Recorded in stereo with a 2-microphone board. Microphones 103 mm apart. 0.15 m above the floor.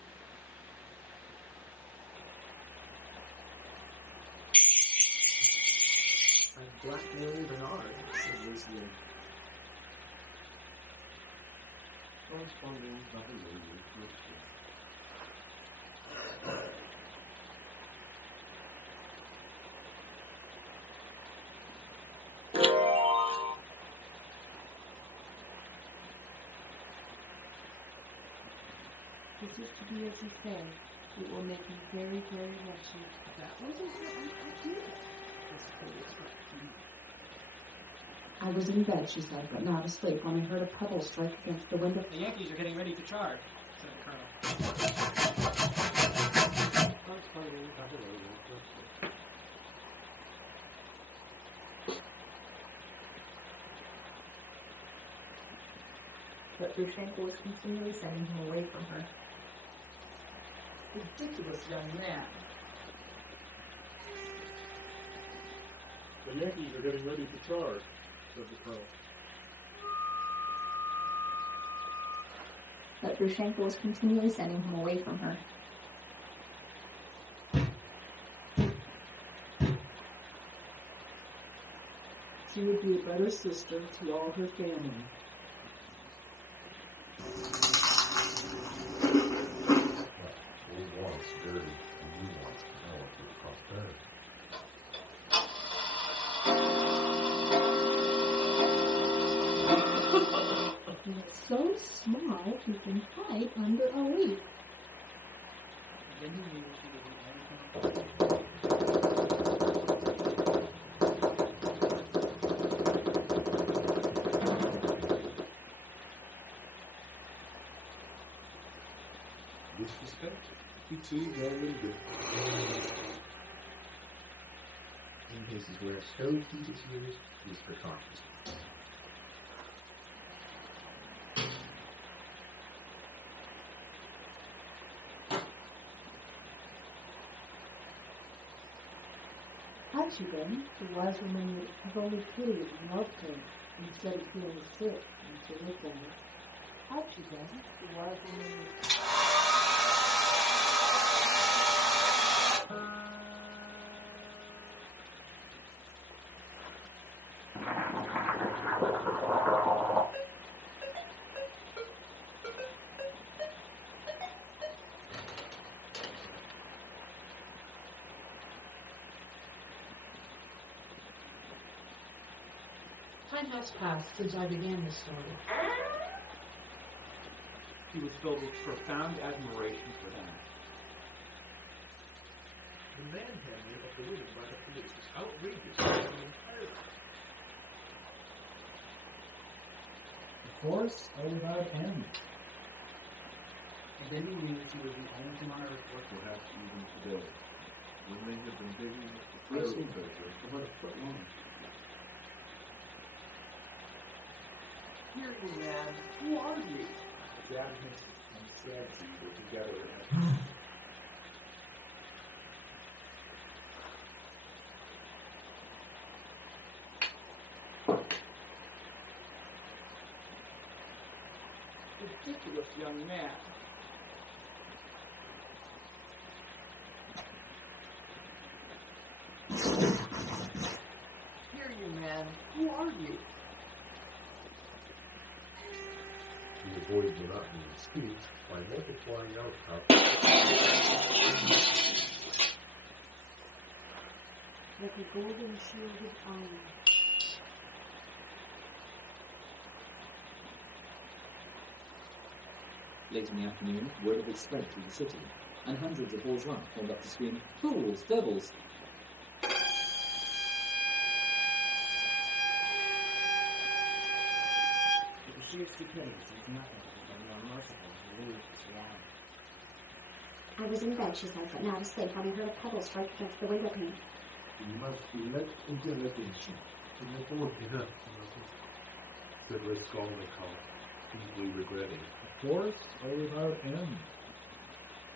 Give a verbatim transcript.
Black Willie Bernard is the corresponding W with It is to be as you say. It will make me very, very wretched. That wasn't what I did. I was in bed, she said, but not asleep when I heard a pebble strike against the window. The Yankees are getting ready to charge, said the colonel. But Grushenko was continually sending him away from her. Ridiculous young man. The Yankees are getting ready to charge, said the colonel. But Grushenko was continually sending him away from her. She would be a better sister to all her family. We want security, and we want relative prosperity. You're so small you can hide under a leaf. Then you knew she didn't know anything. Disrespect? He too very good. In cases where stove heat is used, use precautions. Had she been, the wise woman would have only pitied and loved her, instead of feeling sick and to look at her. Had she been, the wise woman would... Time has passed since I began this story. He was filled with profound admiration for them. The manhandling of the women by the police is outrageous in the entire country. The force are without end. And then he knew she was the only thing on earth worth perhaps even today, when they had been digging the fire treasure about a foot long. Hear you, man. Who are you? Dad and Sandy were together in it. Ridiculous young man. Hear you, man. Who are you? To avoid monotony in speech by multiplying out how. Like a golden shielded iron. Late in the afternoon, word of it spread through the city, and hundreds of bourgeois formed up to scream, "Fools! Devils!" Sheer stupidity sees nothing but more merciful to leave this reality. I was in bed, she said, but not asleep when I heard a pebble strike against the window pane. You must be let into attention to report enough, said Raskolnikov, deeply regretting. The force are without end.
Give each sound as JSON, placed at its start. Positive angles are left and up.
{"t": 4.5, "sound": "a drill", "side_deg": 10, "distance_m": 0.8}
{"t": 6.5, "sound": "a man speaking", "side_deg": 35, "distance_m": 1.5}
{"t": 8.0, "sound": "a cat meowing", "side_deg": 5, "distance_m": 0.8}
{"t": 12.3, "sound": "a man speaking", "side_deg": -45, "distance_m": 1.5}
{"t": 16.0, "sound": "breathing", "side_deg": 20, "distance_m": 1.3}
{"t": 22.5, "sound": "a chime", "side_deg": -70, "distance_m": 0.6}
{"t": 29.4, "sound": "a woman speaking", "side_deg": -15, "distance_m": 2.5}
{"t": 33.3, "sound": "a woman speaking", "side_deg": -10, "distance_m": 2.0}
{"t": 38.4, "sound": "a woman speaking", "side_deg": -35, "distance_m": 1.4}
{"t": 42.1, "sound": "a man speaking", "side_deg": 5, "distance_m": 1.3}
{"t": 44.4, "sound": "sawing", "side_deg": 5, "distance_m": 0.8}
{"t": 47.0, "sound": "a man speaking", "side_deg": 20, "distance_m": 1.4}
{"t": 49.0, "sound": "a cupboard door", "side_deg": -20, "distance_m": 1.0}
{"t": 51.9, "sound": "a snare drum", "side_deg": 50, "distance_m": 1.0}
{"t": 56.6, "sound": "a woman speaking", "side_deg": 20, "distance_m": 1.3}
{"t": 60.9, "sound": "a woman speaking", "side_deg": -35, "distance_m": 1.4}
{"t": 66.2, "sound": "a man speaking", "side_deg": -30, "distance_m": 1.2}
{"t": 69.7, "sound": "a flute", "side_deg": 35, "distance_m": 0.6}
{"t": 73.0, "sound": "a woman speaking", "side_deg": 5, "distance_m": 1.0}
{"t": 77.5, "sound": "a thud", "side_deg": 0, "distance_m": 1.3}
{"t": 82.5, "sound": "a woman speaking", "side_deg": -30, "distance_m": 1.8}
{"t": 87.2, "sound": "chewing", "side_deg": 30, "distance_m": 0.7}
{"t": 90.2, "sound": "a man speaking", "side_deg": -45, "distance_m": 2.5}
{"t": 94.5, "sound": "ticking", "side_deg": -55, "distance_m": 1.6}
{"t": 99.7, "sound": "a cough", "side_deg": -15, "distance_m": 1.8}
{"t": 101.0, "sound": "a woman speaking", "side_deg": 40, "distance_m": 1.5}
{"t": 106.1, "sound": "a man speaking", "side_deg": -5, "distance_m": 1.1}
{"t": 107.7, "sound": "tapping", "side_deg": -35, "distance_m": 1.8}
{"t": 114.4, "sound": "a gunshot", "side_deg": -50, "distance_m": 1.1}
{"t": 119.7, "sound": "a man speaking", "side_deg": 5, "distance_m": 1.0}
{"t": 122.1, "sound": "snoring", "side_deg": -15, "distance_m": 1.4}
{"t": 125.3, "sound": "a man speaking", "side_deg": -45, "distance_m": 1.7}
{"t": 128.4, "sound": "a rattle", "side_deg": -50, "distance_m": 0.7}
{"t": 135.3, "sound": "a pop", "side_deg": -60, "distance_m": 1.5}
{"t": 139.9, "sound": "a woman speaking", "side_deg": -40, "distance_m": 1.7}
{"t": 146.9, "sound": "a woman speaking", "side_deg": 15, "distance_m": 1.1}
{"t": 148.8, "sound": "a hair dryer", "side_deg": -5, "distance_m": 1.9}
{"t": 152.7, "sound": "a piano", "side_deg": -55, "distance_m": 1.9}
{"t": 157.6, "sound": "boiling", "side_deg": -5, "distance_m": 1.0}
{"t": 160.1, "sound": "a ringtone", "side_deg": -20, "distance_m": 0.8}
{"t": 165.1, "sound": "crumpling", "side_deg": 5, "distance_m": 2.0}
{"t": 173.3, "sound": "a woman speaking", "side_deg": -50, "distance_m": 1.7}
{"t": 175.5, "sound": "a squeak", "side_deg": 10, "distance_m": 0.5}
{"t": 177.9, "sound": "a woman speaking", "side_deg": 15, "distance_m": 1.3}
{"t": 182.9, "sound": "a man speaking", "side_deg": -5, "distance_m": 2.0}
{"t": 185.8, "sound": "a gunshot", "side_deg": -15, "distance_m": 1.9}
{"t": 190.4, "sound": "a man speaking", "side_deg": -60, "distance_m": 2.5}
{"t": 192.1, "sound": "a snare drum", "side_deg": -15, "distance_m": 2.0}
{"t": 194.0, "sound": "a man speaking", "side_deg": -45, "distance_m": 2.5}
{"t": 196.1, "sound": "a man speaking", "side_deg": -15, "distance_m": 1.7}
{"t": 199.5, "sound": "a man speaking", "side_deg": -10, "distance_m": 2.0}
{"t": 205.1, "sound": "a woman speaking", "side_deg": 25, "distance_m": 1.5}
{"t": 207.4, "sound": "a man speaking", "side_deg": -50, "distance_m": 1.7}
{"t": 210.1, "sound": "a phone buzzing", "side_deg": -70, "distance_m": 1.4}
{"t": 217.0, "sound": "tapping", "side_deg": 15, "distance_m": 1.3}
{"t": 222.0, "sound": "a woman speaking", "side_deg": 10, "distance_m": 1.3}
{"t": 227.2, "sound": "tearing paper", "side_deg": -35, "distance_m": 1.4}
{"t": 231.5, "sound": "a woman speaking", "side_deg": -10, "distance_m": 1.8}
{"t": 236.6, "sound": "a man speaking", "side_deg": -35, "distance_m": 1.7}
{"t": 239.9, "sound": "breaking glass", "side_deg": -75, "distance_m": 1.2}
{"t": 244.8, "sound": "a woman speaking", "side_deg": 30, "distance_m": 1.5}
{"t": 246.9, "sound": "a chime", "side_deg": 45, "distance_m": 0.7}
{"t": 253.1, "sound": "a man speaking", "side_deg": -5, "distance_m": 1.9}
{"t": 259.4, "sound": "a violin", "side_deg": -5, "distance_m": 1.3}
{"t": 265.3, "sound": "a man speaking", "side_deg": -20, "distance_m": 1.1}
{"t": 270.6, "sound": "a woman speaking", "side_deg": -5, "distance_m": 1.7}
{"t": 274.6, "sound": "a man speaking", "side_deg": 10, "distance_m": 1.7}
{"t": 277.6, "sound": "a man speaking", "side_deg": 20, "distance_m": 1.1}
{"t": 282.2, "sound": "a man speaking", "side_deg": 15, "distance_m": 1.1}